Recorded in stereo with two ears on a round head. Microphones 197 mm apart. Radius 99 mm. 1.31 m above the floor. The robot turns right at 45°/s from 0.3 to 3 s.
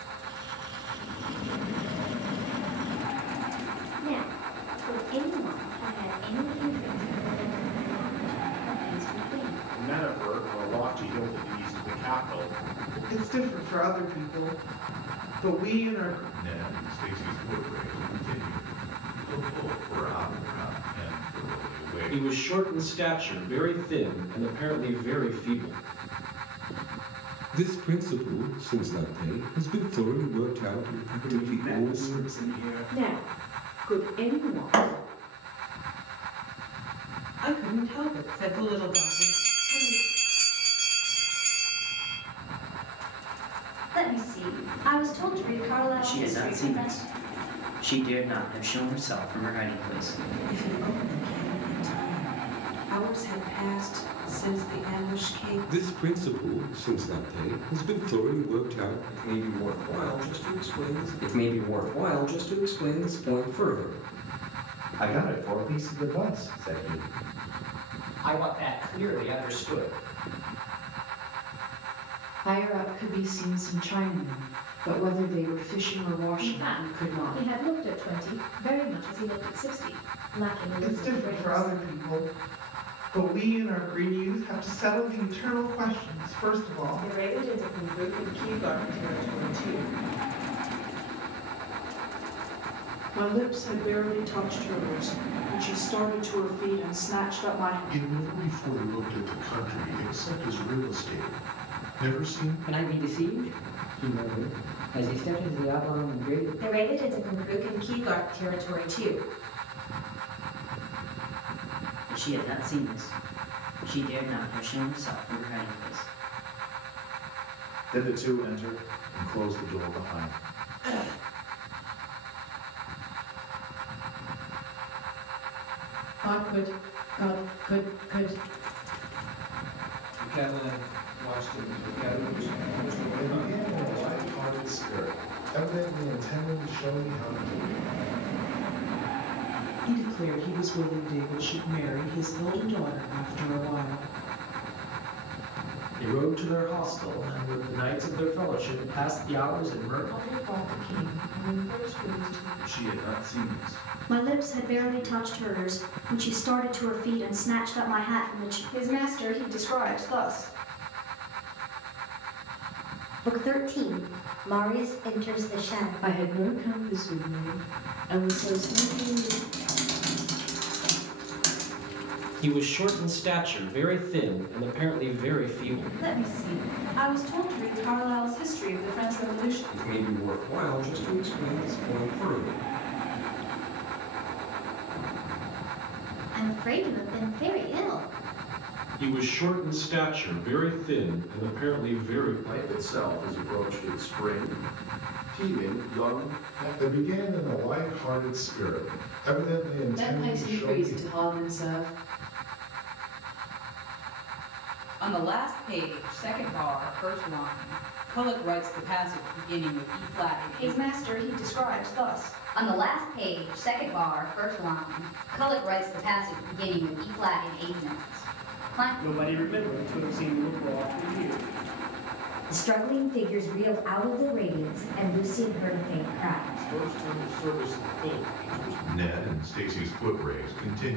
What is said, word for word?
Now, would anyone have had any inkling that there could be competition from East between? Manafort or lofty hill to the east of the capital. It's different for other people, but we and our... Ned and Stacy's foot race continued, though both were out of breath and thoroughly awake. He was short in stature, very thin, and apparently very feeble. This principle, since that day, has been thoroughly worked out in practically all the slips in here. Now, could anyone? I couldn't help it, said the little doctor. Let me see. I was told to read Carlisle She had not seen this. She dared not have shown herself from her hiding place. If it only came in time. Hours had passed since the ambush came. This principle, since that day, has been thoroughly worked out. It may be worthwhile just to explain this. It may be worthwhile just to explain this point further. I got it for a piece of advice, said he. I want that clearly understood. Higher up could be seen some Chinamen, but whether they were fishing or washing, he could not. He had looked at twenty, very much as he looked at sixty, lacking a little. It's different for other people, but we in our green youth have to settle the eternal questions, first of all. They raided into Kumbuk and Keygarden territory, too. My lips had barely touched hers when she started to her feet and snatched up my... He never before looked at the country except as real estate. Never seen? Can I be deceived? He murmured, as he stepped into the Avalon and raided. They raided into Kumbuk and Keygarden territory, too. But she had not seen this. She dared not have shown herself from her hiding place. Then the two entered and closed the door behind them. God could, God could, could. Caroline watched him until Caroline was almost away. And began in a light-hearted spirit, evidently intending to show me how to do it. He declared he was willing David should marry his elder daughter after a while. They rode to their hostel, and with the knights of their fellowship passed the hours in mirth. She had not seen this. My lips had barely touched hers when she started to her feet and snatched up my hat from which his master he describes thus. Book thirteen. Marius enters the shadow. I had no compass with me, and was so sneaking. He was short in stature, very thin, and apparently very feeble. Let me see. I was told to read Carlyle's History of the French Revolution. It may be worthwhile just to explain this point further. I'm afraid to have been very ill. He was short in stature, very thin, and apparently very... Life itself has approached its spring, teeming, young. They began in a light-hearted spirit, evidently intending to show... That to harm himself. On the last page, second bar, first line, Kullak writes the passage beginning with E flat in his master he describes thus. On the last page, second bar, first line, Kullak writes the passage beginning with E flat in eight notes. Nobody remembered to have seen the ball for years. The struggling figures reeled out of the radiance, and Lucian heard a faint cry. First term of service in the Philippines. Ned and Stacy's foot race continued.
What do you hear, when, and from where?
4.0 s a woman speaking: 35° right (ahead or behind), 0.9 m
9.7 s a man speaking: 75° left (ahead or behind), 1.6 m
13.1 s a woman speaking: 50° left (ahead or behind), 0.6 m
16.3 s a man speaking: 30° left (ahead or behind), 1.7 m
22.1 s a man speaking: 70° left (ahead or behind), 1.6 m
27.5 s a man speaking: 40° right (ahead or behind), 0.5 m
31.2 s a man speaking: 70° left (ahead or behind), 1.6 m
32.9 s a woman speaking: 75° left (ahead or behind), 1.5 m
34.7 s a thud: 30° right (ahead or behind), 0.9 m
37.4 s a woman speaking: 75° right (ahead or behind), 0.9 m
38.9 s a bell: 5° right (ahead or behind), 0.8 m
43.9 s a woman speaking: 65° left (ahead or behind), 1.8 m
46.0 s a man speaking: 50° left (ahead or behind), 0.6 m
50.5 s a woman speaking: 80° left, 0.8 m
55.7 s a man speaking: 55° right (ahead or behind), 0.5 m
59.1 s a man speaking: 30° left (ahead or behind), 1.7 m
61.2 s a man speaking: 35° left (ahead or behind), 0.6 m
65.0 s a man speaking: 10° right (ahead or behind), 1.0 m
68.2 s a man speaking: 60° left (ahead or behind), 1.9 m
72.5 s a woman speaking: 20° left (ahead or behind), 0.9 m
76.4 s a woman speaking: 50° left (ahead or behind), 1.5 m
80.8 s a woman speaking: 30° left (ahead or behind), 1.9 m
87.0 s a woman speaking: 25° left (ahead or behind), 1.2 m
93.2 s a woman speaking: 20° left (ahead or behind), 0.7 m
97.9 s a man speaking: 65° left (ahead or behind), 1.8 m
102.7 s a man speaking: 25° left (ahead or behind), 0.6 m
106.6 s a woman speaking: 70° left (ahead or behind), 2.0 m
112.1 s a man speaking: 35° left (ahead or behind), 0.9 m
117.9 s a man speaking: 50° left (ahead or behind), 1.0 m
120.8 s a gasp: 45° right (ahead or behind), 0.7 m
126.2 s a woman speaking: 60° left (ahead or behind), 1.6 m
130.2 s a man speaking: 80° left, 1.1 m
133.2 s a man speaking: 25° left (ahead or behind), 2.0 m
139.9 s a woman speaking: 30° left (ahead or behind), 1.4 m
146.0 s a man speaking: 25° left (ahead or behind), 1.9 m
150.1 s a woman speaking: 10° left (ahead or behind), 1.3 m
152.6 s a man speaking: 70° left (ahead or behind), 0.8 m
154.1 s a woman speaking: 45° right (ahead or behind), 0.6 m
158.7 s a woman speaking: 90° left, 1.3 m
163.2 s a woman speaking: 5° left (ahead or behind), 0.6 m
166.0 s a woman speaking: 30° left (ahead or behind), 0.9 m
168.3 s typing on a keyboard: 25° right (ahead or behind), 0.6 m
172.4 s a man speaking: 30° right (ahead or behind), 0.5 m
176.0 s a woman speaking: 65° left (ahead or behind), 1.9 m
179.7 s a man speaking: 25° left (ahead or behind), 1.8 m
186.3 s a woman speaking: 55° right (ahead or behind), 0.6 m
189.0 s a man speaking: 25° left (ahead or behind), 1.7 m
192.4 s a man speaking: 5° right (ahead or behind), 1.2 m
196.8 s a man speaking: 65° left (ahead or behind), 1.3 m
200.0 s a woman speaking: 15° left (ahead or behind), 1.2 m
205.0 s a woman speaking: 40° left (ahead or behind), 1.4 m
210.6 s a woman speaking: 50° left (ahead or behind), 1.8 m
212.6 s a woman speaking: 60° left (ahead or behind), 1.3 m
219.0 s a man speaking: 75° left (ahead or behind), 0.7 m
222.5 s a woman speaking: 70° left (ahead or behind), 0.5 m
226.5 s a man speaking: 15° left (ahead or behind), 0.7 m
228.8 s a man speaking: 25° left (ahead or behind), 1.8 m